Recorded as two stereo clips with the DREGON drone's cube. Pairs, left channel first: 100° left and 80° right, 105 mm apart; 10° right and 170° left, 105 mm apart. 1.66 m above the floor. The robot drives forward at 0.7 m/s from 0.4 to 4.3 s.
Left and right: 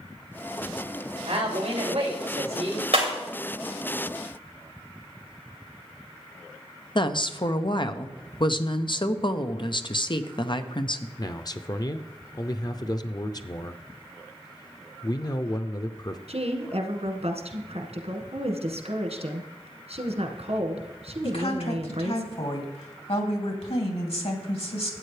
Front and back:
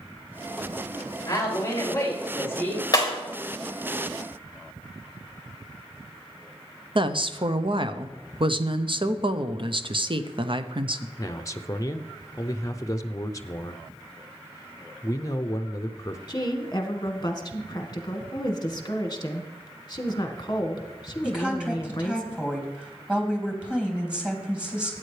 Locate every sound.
1.2 s a man speaking: 65° right, 4 m; by 2.8 s 80° right, 4 m
2.9 s breaking glass: 65° right, 3.5 m
7.0 s a woman speaking: 140° left, 0.7 m
11.2 s a man speaking: 45° left, 0.5 m
16.3 s a woman speaking: 65° right, 1.6 m
21.2 s a woman speaking: 90° left, 2.5 m